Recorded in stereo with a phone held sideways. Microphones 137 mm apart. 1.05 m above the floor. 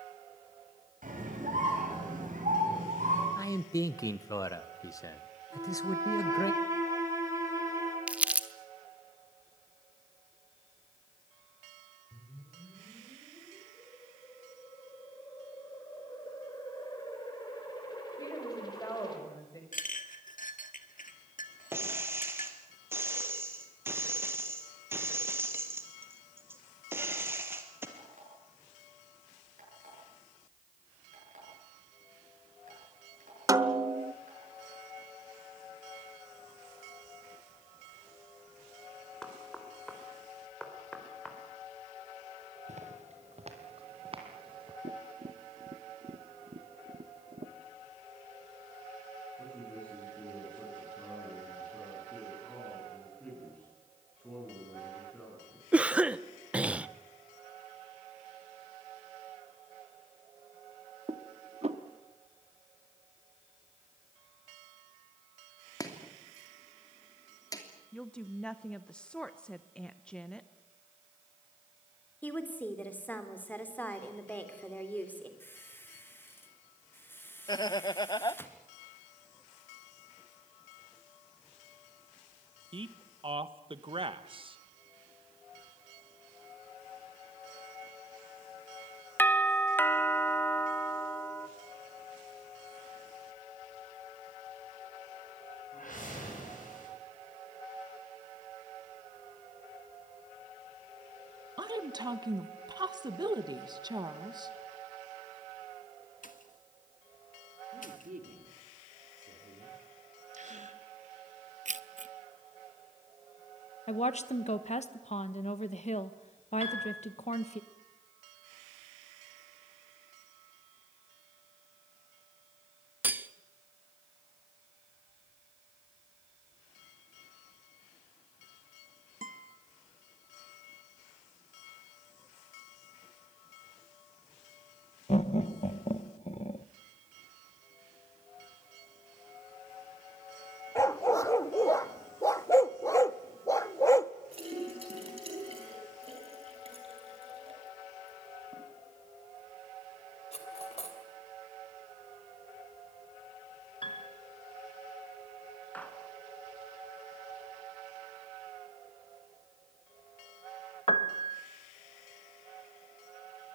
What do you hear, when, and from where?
1.0 s a scream: 75° right (ahead or behind), 7.5 m
3.4 s a man speaking: 25° left (ahead or behind), 0.9 m
5.5 s a violin: 25° right (ahead or behind), 5.5 m
8.1 s crumpling: 10° right (ahead or behind), 0.9 m
12.1 s a whoosh: 30° left (ahead or behind), 4.5 m
18.2 s a woman speaking: 25° left (ahead or behind), 4.5 m
19.7 s a clink: 80° left, 1.9 m
21.7 s breaking glass: 15° right (ahead or behind), 2.5 m
28.0 s an alarm clock: 65° right (ahead or behind), 9.5 m
33.5 s a snare drum: 25° right (ahead or behind), 1.0 m
39.2 s knocking: 5° left (ahead or behind), 3.5 m
42.7 s footsteps: 60° right (ahead or behind), 2 m; by 44.7 s 40° right (ahead or behind), 2.5 m
44.8 s tapping: 55° right (ahead or behind), 1.0 m
49.4 s a man speaking: 10° left (ahead or behind), 8.5 m
55.7 s a cough: 10° right (ahead or behind), 0.6 m
61.1 s dishes clattering: 50° right (ahead or behind), 1.2 m
65.8 s chopping: 25° left (ahead or behind), 3 m
67.9 s a woman speaking: 5° left (ahead or behind), 0.8 m
72.2 s a woman speaking: 15° left (ahead or behind), 3 m
75.4 s a squeak: 15° left (ahead or behind), 2 m
77.5 s laughter: 30° left (ahead or behind), 0.5 m
82.7 s a man speaking: 40° right (ahead or behind), 1.2 m
89.2 s a doorbell: 15° left (ahead or behind), 1.3 m
95.7 s a whoosh: 75° left (ahead or behind), 7 m
101.6 s a woman speaking: 30° right (ahead or behind), 1.3 m
106.2 s a pop: 75° left (ahead or behind), 1.5 m
107.7 s a man speaking: 75° right (ahead or behind), 3.5 m
110.3 s a gasp: 60° right (ahead or behind), 1.4 m
111.7 s keys jangling: 65° right (ahead or behind), 0.7 m
113.9 s a woman speaking: 55° left (ahead or behind), 1.2 m
116.6 s a piano: 50° right (ahead or behind), 6 m
123.0 s cutlery clinking: 15° right (ahead or behind), 0.7 m
129.2 s a guitar: 75° right (ahead or behind), 1.5 m
135.1 s laughter: 55° left (ahead or behind), 0.7 m
140.8 s a dog barking: 20° left (ahead or behind), 0.5 m
144.3 s a splash: 45° right (ahead or behind), 4.5 m
150.3 s cutlery clinking: 50° left (ahead or behind), 3 m
153.8 s a piano: 40° left (ahead or behind), 2.5 m
155.7 s a gunshot: 10° left (ahead or behind), 1.9 m
160.9 s a piano: 45° left (ahead or behind), 1.3 m